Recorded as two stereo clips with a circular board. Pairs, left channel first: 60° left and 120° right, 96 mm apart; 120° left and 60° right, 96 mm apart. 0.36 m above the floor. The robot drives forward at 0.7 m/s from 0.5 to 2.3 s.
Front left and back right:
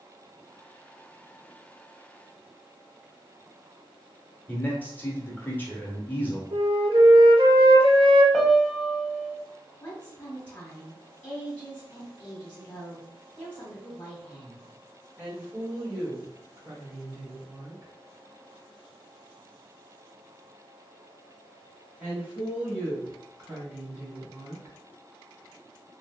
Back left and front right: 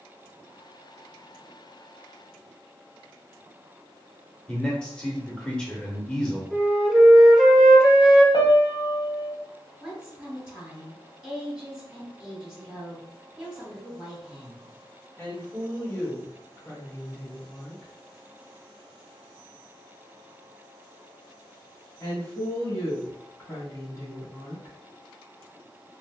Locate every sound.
4.5 s a man speaking: 50° left, 0.9 m
6.5 s a flute: 145° right, 0.6 m
8.3 s a piano: 150° left, 0.6 m
9.8 s a woman speaking: 5° left, 1.1 m
15.2 s a woman speaking: 170° left, 1.7 m
22.0 s a woman speaking: 170° left, 1.6 m